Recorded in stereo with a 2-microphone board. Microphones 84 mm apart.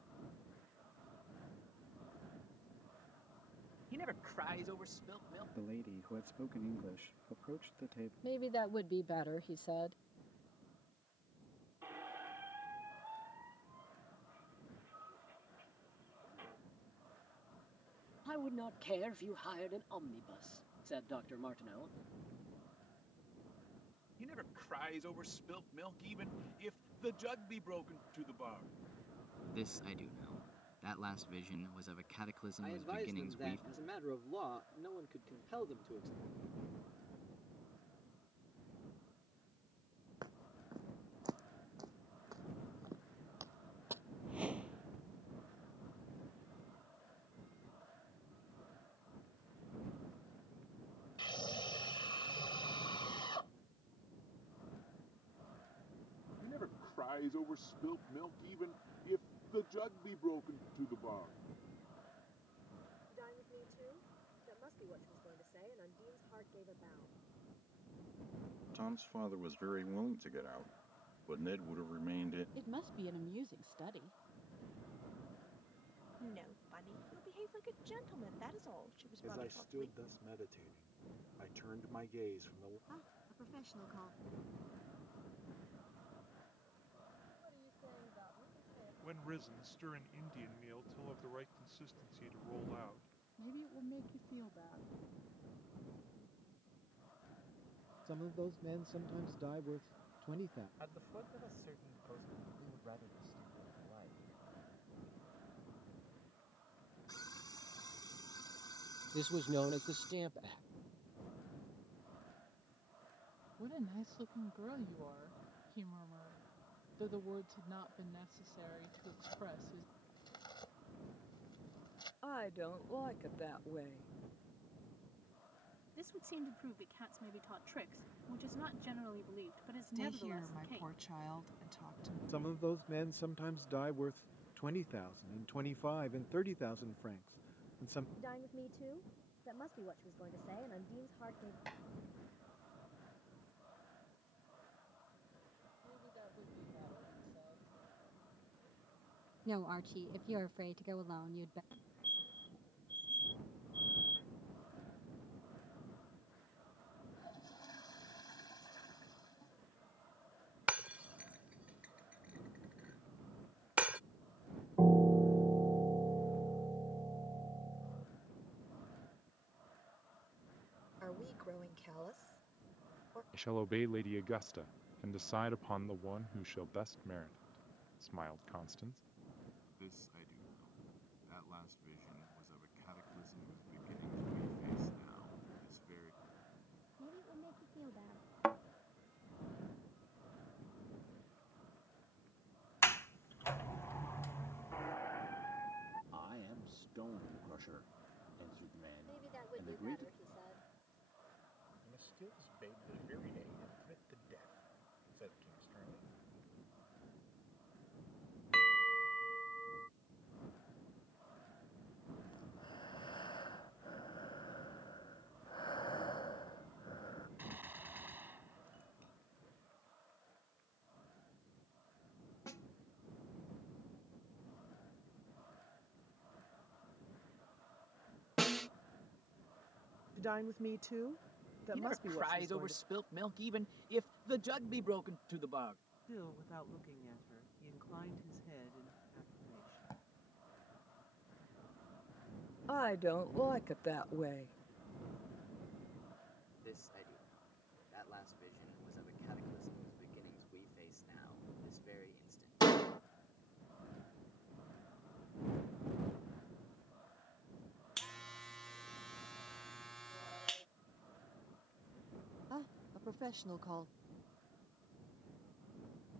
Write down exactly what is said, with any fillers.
He never cries over spilt milk. The lady, who had spoken English, approached the table. Maybe that would be better, he said. I would not care if you hired an omnibus, said Doctor Martineau. He never cries over spilt milk, even if the jug be broken to the bar. This I do know. That last vision was of a cataclysm whose beginnings we... I advised them that, as a matter of law, no one could compel them to explain. He never cries over spilt milk, even if the jug be broken to the bar. Dine with me, too? That must be what she was going to say, and Undine's heart gave a bound. Tom's father was very willing to get out, but Ned would have remained in. It must be an amusing study. No, Bunny. You'll behave like a gentleman, that is all, she was rather As I stood thus meditating, I turned my gaze from the... Ah, a professional call. When risen, stir an Indian meal till of the right consistency to roll out. Maybe it will make you feel bad. Some of those men sometimes die worth twenty thousand. At the foot of a certain postman who would rather be stupid than polite. This was known as the Stamp Act. What a nice-looking girl you are, he murmured, though the words had not been necessary to express his... I don't like it that way. This would seem to prove that cats may be taught tricks, which is not generally believed, but is Stay nevertheless here, my the case. Poor child, and talk to me. Some of those men sometimes die worth twenty thousand, and twenty-five, and thirty thousand francs, and some... Dine with me, too? That must be what she was going to say, and Undine's heart gave... No, Archie, if you're afraid to go alone, you'd better... Are we growing callous? Or... I shall obey Lady Augusta, and decide upon the one who shall best merit it, smiled Constance. This I do know. That last vision was of a cataclysm whose beginnings we face now. This very... Maybe it will make you feel bad. I am Stone Crusher, answered the man. Maybe that would be better, he said. You must steal this babe this very day and put it to death, said King sternly. Dine with me, too? That he must never be cries over to... spilt milk, even if the jug be broken to the bog. Still, without looking at her, he inclined his head in affirmation. I don't like it that way. This I do know. That last vision was of a cataclysm whose beginnings we face now, this very instant. Professional call.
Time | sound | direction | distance
3.9 | a man speaking | 15° right (ahead or behind) | ?
5.5 | a man speaking | 30° right (ahead or behind) | ?
8.2 | a woman speaking | 85° left | ?
11.8 | a squeak | 35° right (ahead or behind) | ?
18.2 | a man speaking | 10° left (ahead or behind) | ?
24.2 | a man speaking | 5° right (ahead or behind) | ?
29.4 | a man speaking | 10° right (ahead or behind) | ?
32.6 | a man speaking | centre (ahead or behind) | ?
40.2 | footsteps | 65° right (ahead or behind) | ?
44.3 | a whoosh | 15° right (ahead or behind) | ?
51.2 | a scream | 85° left | ?
56.4 | a man speaking | 80° left | ?
63.1 | a woman speaking | 35° right (ahead or behind) | ?
68.7 | a man speaking | 35° right (ahead or behind) | ?
72.5 | a woman speaking | 85° right | ?
76.2 | a woman speaking | 5° right (ahead or behind) | ?
79.2 | a man speaking | 35° right (ahead or behind) | ?
82.9 | a woman speaking | 5° right (ahead or behind) | ?
87.4 | a woman speaking | 55° right (ahead or behind) | ?
89.0 | a man speaking | centre (ahead or behind) | ?
93.4 | a woman speaking | 50° left (ahead or behind) | ?
98.1 | a man speaking | 80° right | ?
100.8 | a man speaking | 35° right (ahead or behind) | ?
102.6 | a man speaking | 85° right | ?
107.1 | a scream | 50° left (ahead or behind) | ?
109.1 | a man speaking | 80° right | ?
113.6 | a woman speaking | 60° right (ahead or behind) | ?
118.8 | tearing paper | 70° left (ahead or behind) | ?
122.2 | a woman speaking | 25° left (ahead or behind) | ?
126.0 | a woman speaking | 30° right (ahead or behind) | ?
129.9 | a woman speaking | 5° right (ahead or behind) | ?
132.3 | a man speaking | 25° left (ahead or behind) | ?
138.2 | a woman speaking | 40° left (ahead or behind) | ?
141.7 | dishes clattering | 5° right (ahead or behind) | ?
145.8 | a woman speaking | 85° right | ?
149.4 | a woman speaking | 75° right (ahead or behind) | ?
151.7 | a fire alarm | 25° left (ahead or behind) | ?
157.2 | a toilet flushing | 60° left (ahead or behind) | ?
160.7 | breaking glass | 20° right (ahead or behind) | ?
164.8 | a piano | 45° right (ahead or behind) | ?
171.0 | a woman speaking | centre (ahead or behind) | ?
173.3 | a man speaking | 5° right (ahead or behind) | ?
179.7 | a man speaking | 35° right (ahead or behind) | ?
187.0 | a woman speaking | 55° right (ahead or behind) | ?
188.4 | a thud | 10° left (ahead or behind) | ?
192.8 | a sliding door | 35° left (ahead or behind) | ?
194.7 | a squeak | 35° left (ahead or behind) | ?
196.1 | a man speaking | 70° right (ahead or behind) | ?
199.1 | a woman speaking | 10° left (ahead or behind) | ?
201.8 | a man speaking | 20° right (ahead or behind) | ?
208.5 | a bell | 10° left (ahead or behind) | ?
212.3 | breathing | 85° left | ?
217.4 | a gunshot | 25° right (ahead or behind) | ?
222.5 | a snare drum | 45° left (ahead or behind) | ?
228.4 | a snare drum | centre (ahead or behind) | ?
230.2 | a woman speaking | 35° right (ahead or behind) | ?
231.7 | a man speaking | 60° right (ahead or behind) | ?
236.1 | a woman speaking | 35° left (ahead or behind) | ?
239.8 | a drawer | 50° left (ahead or behind) | ?
242.7 | a woman speaking | 30° left (ahead or behind) | ?
246.5 | a man speaking | 40° left (ahead or behind) | ?
252.6 | a door slam | 60° left (ahead or behind) | ?
258.0 | a buzzer | 5° left (ahead or behind) | ?
262.5 | a woman speaking | 60° right (ahead or behind) | ?